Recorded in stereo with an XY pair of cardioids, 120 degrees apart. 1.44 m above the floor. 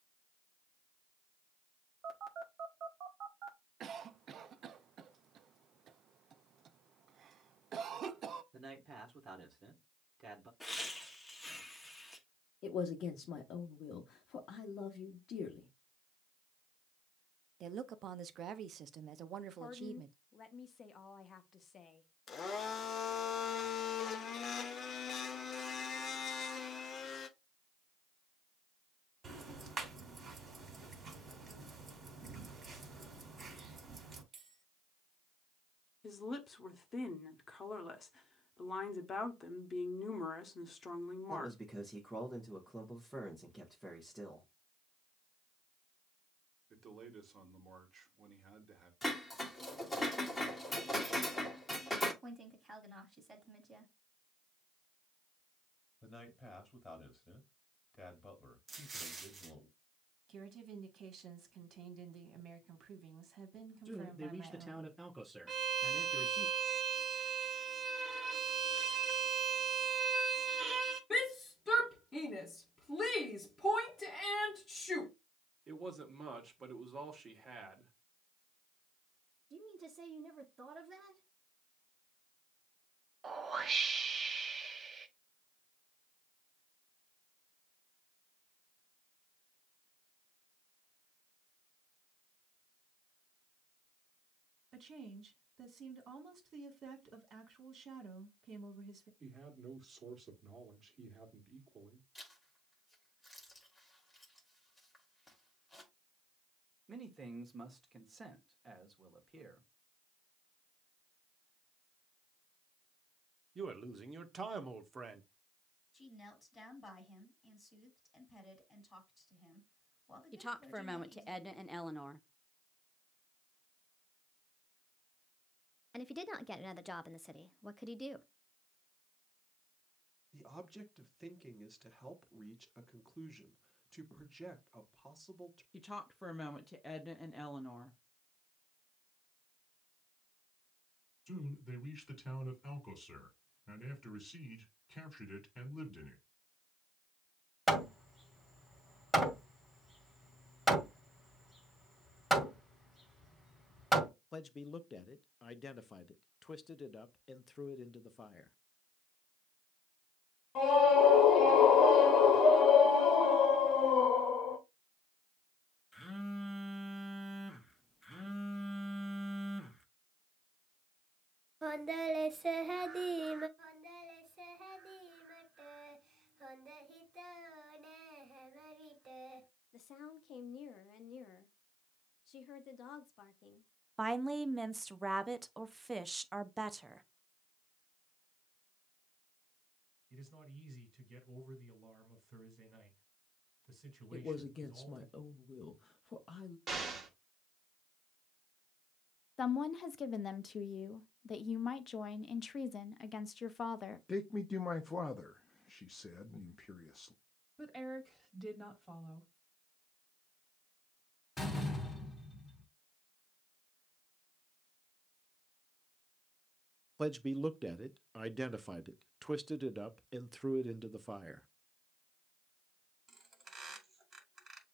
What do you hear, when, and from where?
2.0 s a phone buzzing: 55° right, 1.1 m
3.8 s a cough: 50° right, 0.6 m
8.5 s a man speaking: 45° right, 1.4 m
10.6 s laughter: 10° left, 1.6 m
12.6 s a man speaking: 65° left, 0.9 m
17.6 s a woman speaking: 55° right, 0.6 m
19.6 s a woman speaking: 45° left, 1.0 m
22.3 s a blender: 45° left, 0.7 m
29.2 s ticking: 30° right, 2 m
34.3 s a bell: 40° right, 2.5 m
36.0 s a woman speaking: 35° left, 1.1 m
41.3 s a man speaking: 5° right, 1.4 m
46.7 s a man speaking: 35° right, 1.7 m
49.0 s dishes clattering: 10° left, 1.8 m
52.2 s a woman speaking: 20° right, 2 m
56.0 s a man speaking: 15° left, 2 m
58.7 s an explosion: 25° right, 1.1 m
60.3 s a woman speaking: 55° right, 1.6 m
63.9 s a man speaking: 10° right, 1.1 m
65.5 s a violin: 30° right, 1.6 m
71.1 s a shout: 20° left, 1.4 m
75.7 s a man speaking: 30° right, 1.6 m
79.5 s a woman speaking: 35° right, 1.5 m
83.2 s a whoosh: 30° right, 0.9 m
94.7 s a woman speaking: 45° right, 1.9 m
99.2 s a man speaking: 35° right, 1.8 m
102.2 s a zipper: 10° left, 1.7 m
106.9 s a man speaking: 25° right, 1.5 m
113.5 s a man speaking: 30° right, 0.9 m
115.9 s a woman speaking: 20° left, 2 m
120.3 s a woman speaking: straight ahead, 0.6 m
125.9 s a woman speaking: 10° left, 0.5 m
130.3 s a man speaking: 5° right, 1.2 m
135.7 s a woman speaking: 10° left, 0.6 m
141.3 s a man speaking: 20° left, 2 m
147.7 s hammering: 5° left, 2 m
154.3 s a man speaking: 35° left, 0.6 m
160.6 s a scream: 55° left, 1.2 m
165.9 s a phone buzzing: 5° left, 1.1 m
171.6 s singing: 15° right, 0.7 m
173.6 s singing: 40° right, 2 m
179.7 s a woman speaking: 65° left, 0.9 m
184.0 s a woman speaking: 15° right, 0.5 m
190.1 s a man speaking: 40° right, 2 m
194.1 s a man speaking: 35° left, 0.8 m
196.7 s an explosion: 35° right, 1.7 m
199.4 s a woman speaking: 40° left, 0.7 m
204.1 s a man speaking: 20° left, 0.6 m
207.6 s a woman speaking: 10° right, 2.0 m
211.4 s a door slam: 20° left, 2 m
217.0 s a man speaking: 10° right, 0.5 m
223.1 s a squeak: 30° right, 2 m